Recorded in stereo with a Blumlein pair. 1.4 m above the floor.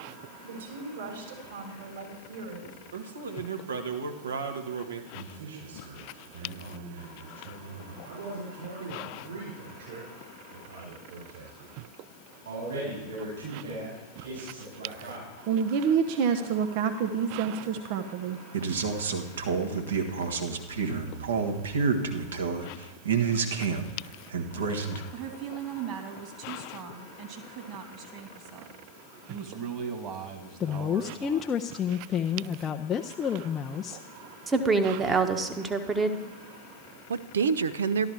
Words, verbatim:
The two rushed upon her like fury. Ursula and your brother were proud of the romantic fishes. Already there were two bad cases of black eye. Only give me a chance to look after these youngsters properly. It is also told that the apostles Peter and Paul appeared to Attila in his camp and threatened. But her feeling on the matter was too strong, and she could not restrain herself. He was really alive. The most interesting thing about this little mouse, Sabrina, the eldest, interpreted. What danger can there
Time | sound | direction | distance
0.4 | a woman speaking | 60° right | 4 m
2.9 | a man speaking | 65° right | 1.4 m
5.1 | a man speaking | 65° right | 7.5 m
8.0 | a man speaking | 55° right | 5.5 m
12.4 | a man speaking | 65° right | 7 m
15.5 | a woman speaking | 45° right | 0.8 m
18.5 | a man speaking | 65° right | 1.6 m
25.1 | a woman speaking | 35° right | 2.5 m
29.3 | a man speaking | 35° right | 2 m
30.6 | a woman speaking | 25° left | 0.6 m
34.5 | a woman speaking | 15° right | 1.2 m
37.1 | a woman speaking | 70° right | 0.6 m